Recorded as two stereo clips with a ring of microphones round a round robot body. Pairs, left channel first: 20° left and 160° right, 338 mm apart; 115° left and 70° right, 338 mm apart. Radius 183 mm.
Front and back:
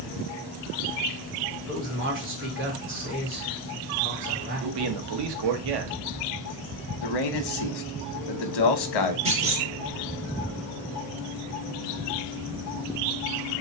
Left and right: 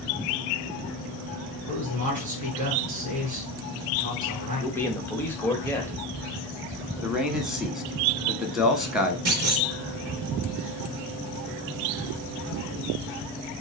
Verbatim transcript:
Suppose the marshal speak up and say it. Talks all right. We'll be in the police court yet. The rain has ceased, but the dull sky...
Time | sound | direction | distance
1.7 | a man speaking | 105° right | 2.5 m
4.6 | a man speaking | 165° right | 1.0 m
7.0 | a man speaking | 20° left | 0.9 m
9.2 | a clunk | 85° right | 2.5 m